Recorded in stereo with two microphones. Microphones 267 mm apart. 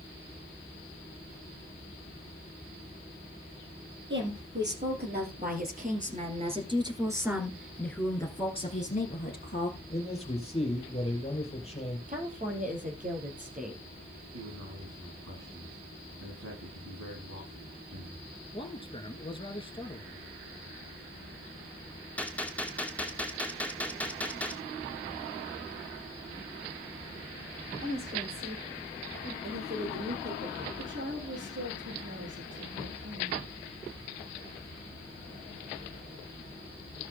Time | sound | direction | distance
4.1 | a woman speaking | 45° right (ahead or behind) | 3 m
9.9 | a man speaking | 20° left (ahead or behind) | 3.5 m
12.1 | a woman speaking | 30° right (ahead or behind) | 3 m
14.3 | a man speaking | 75° right (ahead or behind) | 7.5 m
18.5 | a man speaking | 20° left (ahead or behind) | 1.5 m
22.2 | a gunshot | 5° left (ahead or behind) | 1.2 m
27.8 | a woman speaking | 55° right (ahead or behind) | 6 m
29.4 | a woman speaking | 40° right (ahead or behind) | 3 m
30.8 | a woman speaking | 65° right (ahead or behind) | 6.5 m